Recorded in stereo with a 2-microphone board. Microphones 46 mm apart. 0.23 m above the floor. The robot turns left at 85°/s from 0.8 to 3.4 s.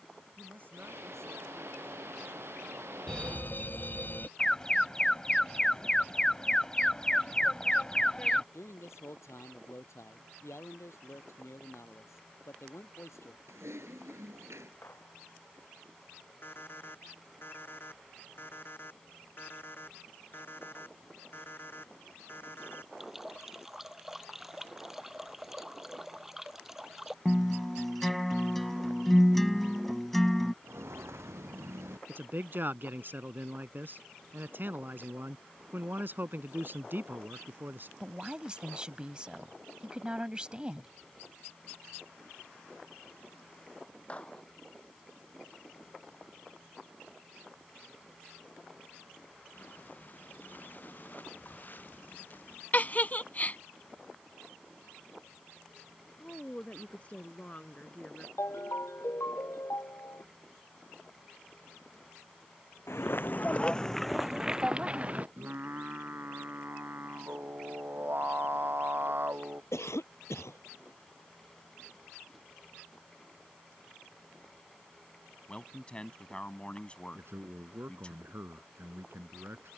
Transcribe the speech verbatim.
You must not be so During this whole time of low tide, the islanders lurked near the Nautilus, but they weren't boisterous. It's a big job getting settled in like this, and a tantalizing one when one is hoping to do some depot work before the... But why these things should be so, he could not understand. Oh, that you could stay longer, dear. Well content with our morning's work. If it will work on her, then we can direct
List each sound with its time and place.
0.4 s a man speaking: 45° right; by 2.0 s 150° right
3.1 s a fire alarm: 15° left (ahead or behind); by 4.3 s 45° left (ahead or behind)
4.4 s an alarm: 15° left (ahead or behind)
8.5 s a man speaking: 75° left (ahead or behind)
13.5 s typing on a keyboard: 75° right (ahead or behind)
14.8 s a gunshot: 55° left (ahead or behind)
16.4 s an alarm clock: 50° left (ahead or behind)
23.0 s a running tap: 5° right (ahead or behind)
27.2 s a guitar: 5° left (ahead or behind)
30.6 s footsteps: 60° right (ahead or behind); by 32.0 s 65° right (ahead or behind)
32.1 s a man speaking: 45° right (ahead or behind)
38.0 s a man speaking: 20° right (ahead or behind)
44.1 s a gunshot: 25° left (ahead or behind)
49.5 s breathing: 40° left (ahead or behind)
52.7 s a giggle: 35° left (ahead or behind)
56.2 s a woman speaking: 25° left (ahead or behind)
58.4 s a ringtone: 80° left
62.9 s footsteps: 60° left (ahead or behind); by 65.3 s 30° right (ahead or behind)
65.4 s singing: 50° right (ahead or behind)
69.7 s a cough: 75° left (ahead or behind)
75.5 s a man speaking: 25° left (ahead or behind)
77.1 s a man speaking: 55° right (ahead or behind)